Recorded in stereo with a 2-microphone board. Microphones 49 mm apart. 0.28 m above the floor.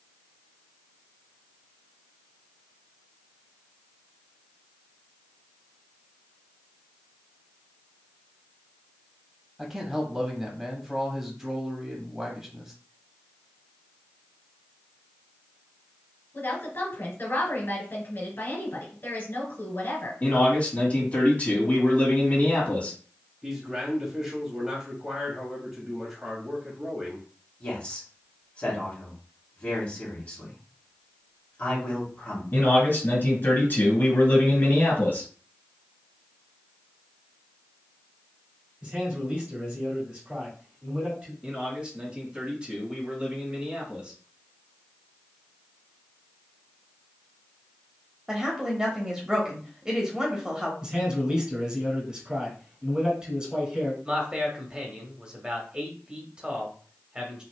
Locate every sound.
9.6 s a man speaking: 10° right (ahead or behind), 0.9 m
16.3 s a woman speaking: 45° left (ahead or behind), 1.8 m
20.2 s a man speaking: 35° left (ahead or behind), 2.5 m
23.4 s a man speaking: 5° right (ahead or behind), 1.3 m
27.6 s a man speaking: 25° left (ahead or behind), 2 m
32.5 s a man speaking: 45° left (ahead or behind), 2 m
38.8 s a man speaking: 20° right (ahead or behind), 1.4 m
41.4 s a man speaking: 15° right (ahead or behind), 2 m
48.3 s a woman speaking: 15° right (ahead or behind), 0.9 m
50.8 s a man speaking: 20° right (ahead or behind), 1.4 m
54.0 s a man speaking: 20° right (ahead or behind), 1.0 m